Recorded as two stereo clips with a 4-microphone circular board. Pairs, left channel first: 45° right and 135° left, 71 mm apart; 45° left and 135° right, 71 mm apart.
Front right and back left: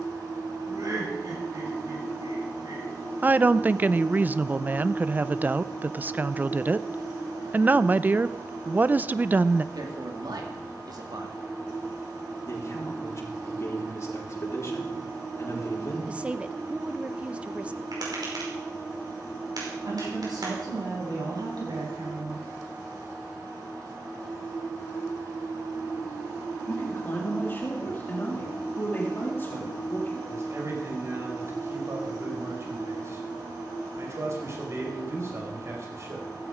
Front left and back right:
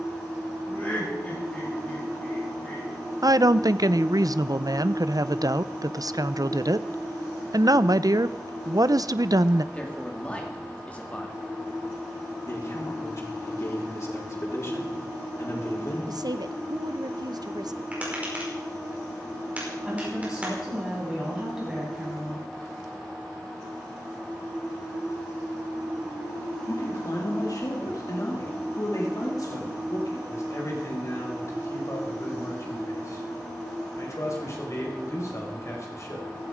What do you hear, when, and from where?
0.7 s laughter: 110° left, 9.5 m; by 2.9 s 115° left, 10 m
3.2 s a woman speaking: 160° right, 0.5 m
9.7 s a man speaking: 115° left, 2.5 m
12.5 s a man speaking: straight ahead, 4.5 m
16.1 s a woman speaking: 150° right, 0.8 m
17.9 s tapping: 155° left, 5 m
19.7 s a woman speaking: 145° left, 9 m
26.7 s a man speaking: 15° left, 2 m
30.3 s a man speaking: 90° left, 5 m